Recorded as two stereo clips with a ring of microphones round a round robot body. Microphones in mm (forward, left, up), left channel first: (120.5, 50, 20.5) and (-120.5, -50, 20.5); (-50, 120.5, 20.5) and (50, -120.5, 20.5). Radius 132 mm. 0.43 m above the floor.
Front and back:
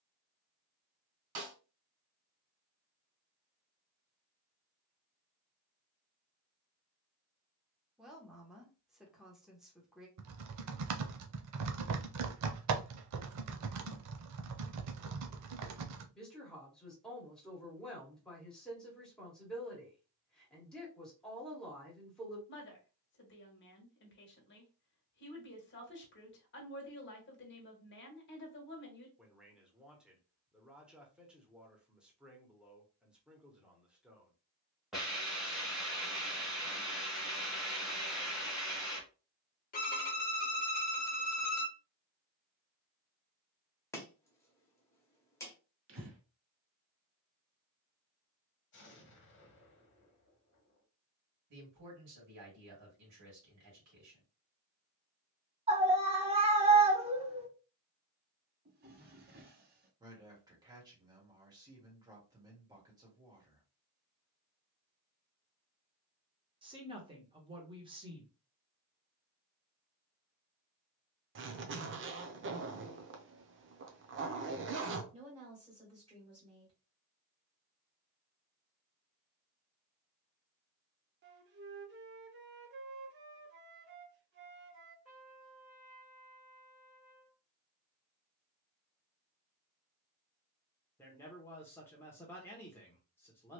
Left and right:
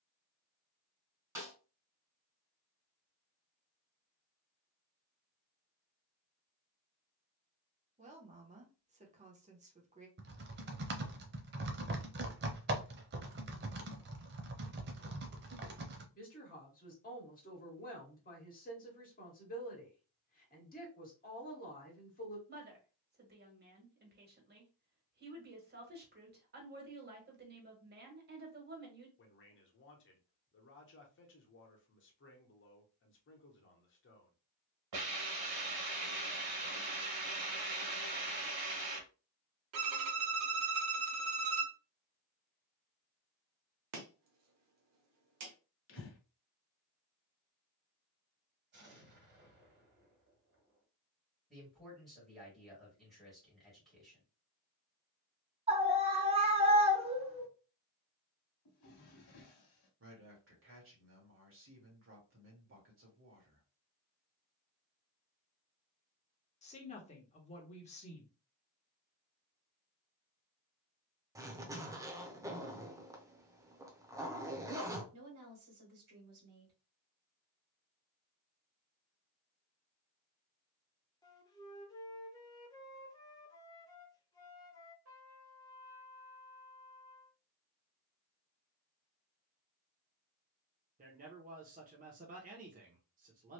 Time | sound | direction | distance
1.4 | a snare drum | 150° right | 2 m
8.0 | a woman speaking | 70° right | 0.9 m
10.2 | typing on a keyboard | 125° right | 0.6 m
16.1 | a woman speaking | 110° left | 1.5 m
22.5 | a woman speaking | 20° right | 1.3 m
29.2 | a man speaking | 120° left | 1.1 m
34.9 | a hiss | 70° right | 1.6 m
39.7 | a violin | 35° right | 0.8 m
43.9 | chopping | 55° right | 1.1 m
45.9 | breathing | 155° left | 1.4 m
48.7 | an explosion | 20° right | 1.3 m
51.5 | a man speaking | 160° right | 2 m
55.7 | a scream | 115° right | 1.0 m
58.6 | a drawer | 145° left | 1.2 m
60.0 | a man speaking | 85° right | 1.5 m
66.6 | a woman speaking | 150° left | 1.0 m
71.3 | a zipper | 140° right | 0.6 m
75.1 | a woman speaking | 90° right | 2 m
81.2 | a flute | 175° right | 0.8 m
85.0 | a trumpet | 65° right | 1.9 m
91.0 | a man speaking | 50° right | 0.8 m